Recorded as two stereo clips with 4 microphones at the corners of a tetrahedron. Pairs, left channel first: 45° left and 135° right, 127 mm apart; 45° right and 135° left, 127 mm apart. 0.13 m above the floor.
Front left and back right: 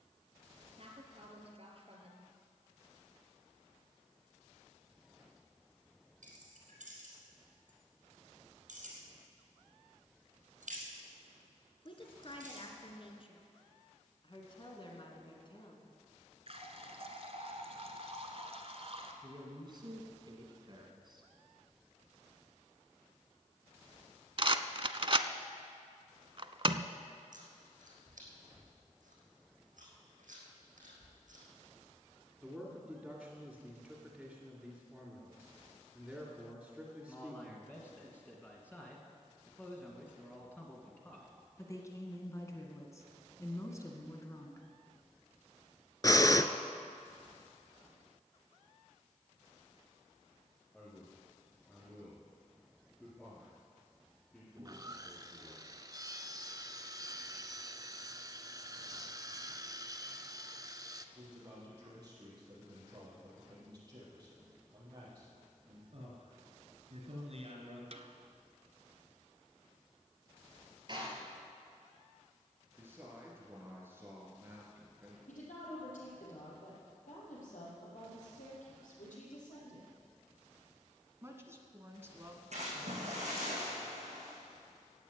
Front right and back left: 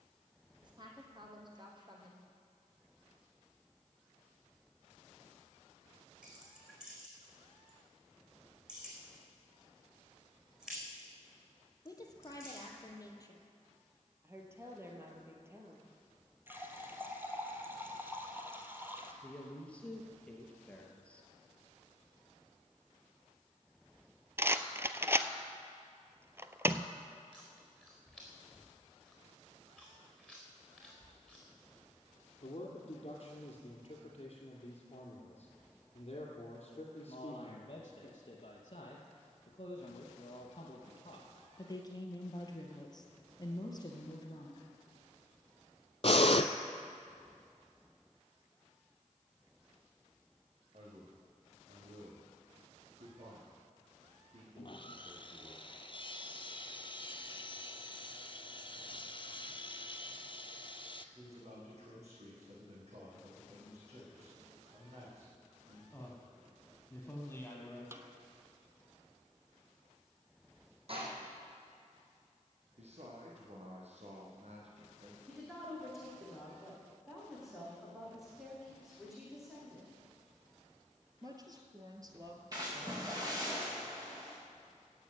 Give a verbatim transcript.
Traffic problems brought from it. We could try that after nature. Hotel there might make town. The elusive Eight Ferris. The work of deduction is the interpretation of these formulas, and therefore, strictly speaking... Small iron bedsteads stood by its side, the clothes on which were all tumbled from top. But they came in by dribbles, and most of them were drunk. I will. I will. Goodbye. Equal. We were allowed to trade streets that had been trod by the famous chips. I'm next. Oh, if only I were. Besides, when I saw Master Fate... He did not overtake the dog, but found himself above a staircase, which he descended. Much as Florence loved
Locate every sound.
0.6 s a woman speaking: 175° right, 3 m
6.2 s keys jangling: 140° right, 4 m
11.8 s a woman speaking: 10° left, 2 m
14.2 s a woman speaking: 70° left, 2 m
16.5 s a running tap: 155° right, 1.4 m
19.2 s a woman speaking: 120° right, 2 m
24.4 s a rattle: 165° right, 0.6 m
27.3 s chewing: 140° right, 3.5 m
32.4 s a man speaking: 45° right, 2 m
37.1 s a man speaking: 25° right, 1.9 m
41.6 s a woman speaking: 10° right, 2 m
46.0 s breathing: 15° right, 0.6 m
50.7 s a man speaking: 130° left, 3 m
54.5 s sawing: 80° right, 0.7 m
61.1 s a man speaking: 165° left, 6 m
65.9 s a man speaking: 115° right, 3 m
67.9 s a snare drum: 155° right, 0.9 m
70.9 s a door slam: 175° left, 2.5 m
72.8 s a man speaking: 155° left, 2.5 m
75.3 s a woman speaking: 45° left, 6 m
81.2 s a woman speaking: 170° left, 1.7 m
82.5 s a splash: 165° right, 5 m